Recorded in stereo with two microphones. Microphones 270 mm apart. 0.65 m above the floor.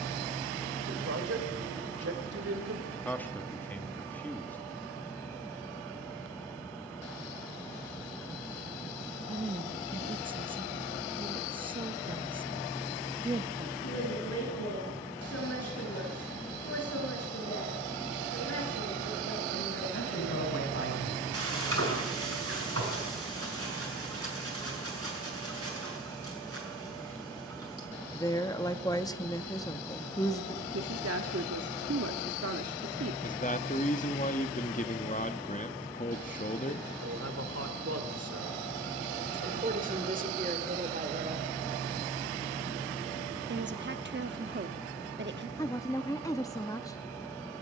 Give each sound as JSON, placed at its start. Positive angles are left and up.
{"t": 0.9, "sound": "a man speaking", "side_deg": -60, "distance_m": 3.0}
{"t": 2.9, "sound": "a man speaking", "side_deg": 5, "distance_m": 1.3}
{"t": 9.3, "sound": "a woman speaking", "side_deg": -20, "distance_m": 0.5}
{"t": 13.8, "sound": "a woman speaking", "side_deg": 60, "distance_m": 9.5}
{"t": 19.9, "sound": "a man speaking", "side_deg": 55, "distance_m": 6.0}
{"t": 21.3, "sound": "frying", "side_deg": -60, "distance_m": 5.0}
{"t": 28.1, "sound": "a woman speaking", "side_deg": 15, "distance_m": 0.9}
{"t": 30.7, "sound": "a woman speaking", "side_deg": -60, "distance_m": 1.0}
{"t": 33.2, "sound": "a man speaking", "side_deg": 30, "distance_m": 0.8}
{"t": 37.0, "sound": "a man speaking", "side_deg": -65, "distance_m": 2.5}
{"t": 39.5, "sound": "a man speaking", "side_deg": -30, "distance_m": 2.0}
{"t": 43.5, "sound": "a woman speaking", "side_deg": -40, "distance_m": 1.0}
{"t": 45.6, "sound": "a woman speaking", "side_deg": 10, "distance_m": 0.6}